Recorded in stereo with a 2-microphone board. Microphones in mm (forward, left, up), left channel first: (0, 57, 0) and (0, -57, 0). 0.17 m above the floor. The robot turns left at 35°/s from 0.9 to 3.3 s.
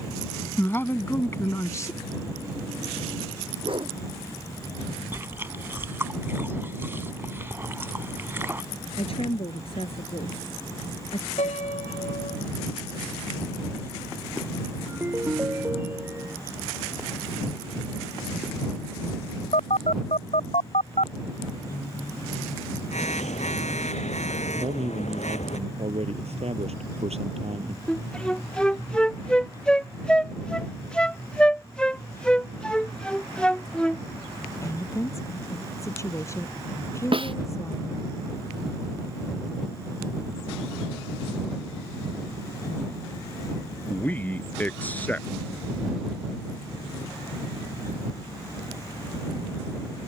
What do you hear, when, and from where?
0.6 s a man speaking: 20° left (ahead or behind); by 1.9 s 30° left (ahead or behind)
3.6 s a whoosh: 50° right (ahead or behind)
5.1 s chewing: 20° right (ahead or behind)
9.0 s a woman speaking: 60° left (ahead or behind)
11.4 s a piano: 80° left
14.9 s a ringtone: 20° right (ahead or behind)
19.5 s a phone buzzing: 85° left
24.6 s a man speaking: 65° right (ahead or behind)
27.9 s a flute: 10° left (ahead or behind)
34.6 s a woman speaking: 25° left (ahead or behind)
37.1 s a snare drum: 50° right (ahead or behind)
43.9 s a man speaking: 15° left (ahead or behind)